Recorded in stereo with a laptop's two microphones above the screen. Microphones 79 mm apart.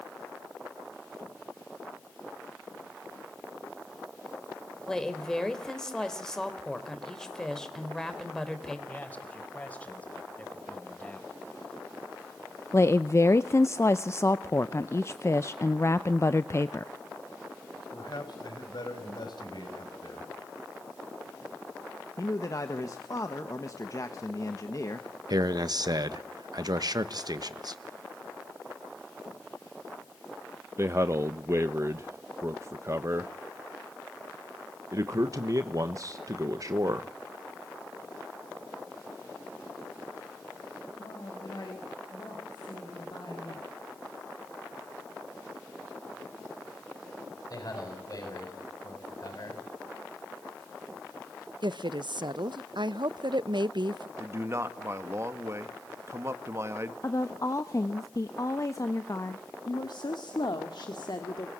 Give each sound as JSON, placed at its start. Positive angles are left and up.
{"t": 4.9, "sound": "a woman speaking", "side_deg": 10, "distance_m": 3.5}
{"t": 8.9, "sound": "a man speaking", "side_deg": 20, "distance_m": 5.0}
{"t": 12.7, "sound": "a woman speaking", "side_deg": 35, "distance_m": 0.5}
{"t": 17.9, "sound": "a man speaking", "side_deg": 65, "distance_m": 6.5}
{"t": 22.2, "sound": "a man speaking", "side_deg": 45, "distance_m": 1.2}
{"t": 25.3, "sound": "a man speaking", "side_deg": -55, "distance_m": 1.2}
{"t": 30.8, "sound": "a man speaking", "side_deg": -35, "distance_m": 0.7}
{"t": 34.9, "sound": "a man speaking", "side_deg": -45, "distance_m": 1.1}
{"t": 40.9, "sound": "a woman speaking", "side_deg": 65, "distance_m": 6.0}
{"t": 47.5, "sound": "a man speaking", "side_deg": 50, "distance_m": 8.0}
{"t": 51.6, "sound": "a woman speaking", "side_deg": -70, "distance_m": 0.5}
{"t": 54.2, "sound": "a man speaking", "side_deg": -35, "distance_m": 1.6}
{"t": 57.0, "sound": "a woman speaking", "side_deg": 45, "distance_m": 1.1}
{"t": 59.7, "sound": "a woman speaking", "side_deg": 70, "distance_m": 1.9}